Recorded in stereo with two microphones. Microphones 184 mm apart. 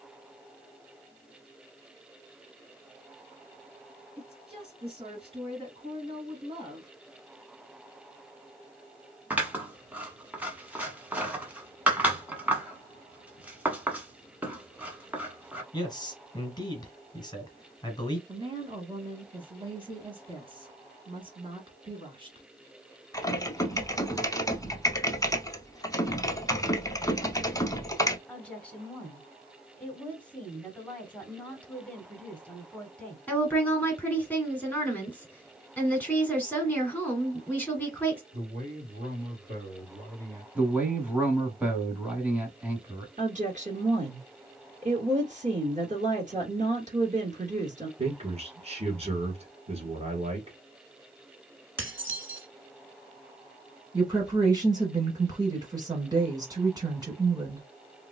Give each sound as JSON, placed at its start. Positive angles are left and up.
{"t": 4.2, "sound": "a woman speaking", "side_deg": -30, "distance_m": 2.5}
{"t": 9.3, "sound": "scissors", "side_deg": -10, "distance_m": 1.0}
{"t": 15.7, "sound": "a man speaking", "side_deg": 20, "distance_m": 1.4}
{"t": 18.3, "sound": "a woman speaking", "side_deg": -25, "distance_m": 1.4}
{"t": 23.1, "sound": "typing on a keyboard", "side_deg": 20, "distance_m": 0.5}
{"t": 28.3, "sound": "a woman speaking", "side_deg": 5, "distance_m": 1.3}
{"t": 33.3, "sound": "a woman speaking", "side_deg": 10, "distance_m": 1.7}
{"t": 38.3, "sound": "a man speaking", "side_deg": -50, "distance_m": 2.5}
{"t": 40.5, "sound": "a man speaking", "side_deg": -5, "distance_m": 1.4}
{"t": 43.2, "sound": "a woman speaking", "side_deg": -40, "distance_m": 2.0}
{"t": 48.0, "sound": "a man speaking", "side_deg": -35, "distance_m": 1.6}
{"t": 51.8, "sound": "dishes clattering", "side_deg": -10, "distance_m": 1.3}
{"t": 53.9, "sound": "a woman speaking", "side_deg": -20, "distance_m": 1.2}